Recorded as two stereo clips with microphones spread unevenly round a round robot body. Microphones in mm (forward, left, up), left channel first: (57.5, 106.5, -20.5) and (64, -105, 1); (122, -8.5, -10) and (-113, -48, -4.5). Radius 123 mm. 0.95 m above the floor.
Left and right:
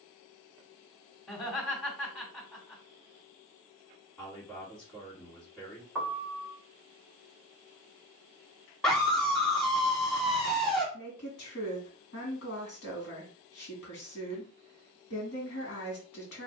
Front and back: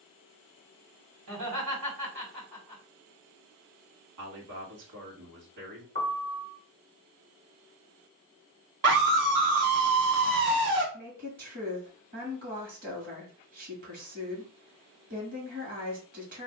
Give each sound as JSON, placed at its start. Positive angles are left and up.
{"t": 1.3, "sound": "laughter", "azimuth_deg": 175, "distance_m": 2.5}
{"t": 4.2, "sound": "a man speaking", "azimuth_deg": 180, "distance_m": 1.9}
{"t": 6.0, "sound": "a piano", "azimuth_deg": 20, "distance_m": 0.9}
{"t": 8.8, "sound": "a scream", "azimuth_deg": 180, "distance_m": 1.9}
{"t": 10.9, "sound": "a woman speaking", "azimuth_deg": 135, "distance_m": 1.9}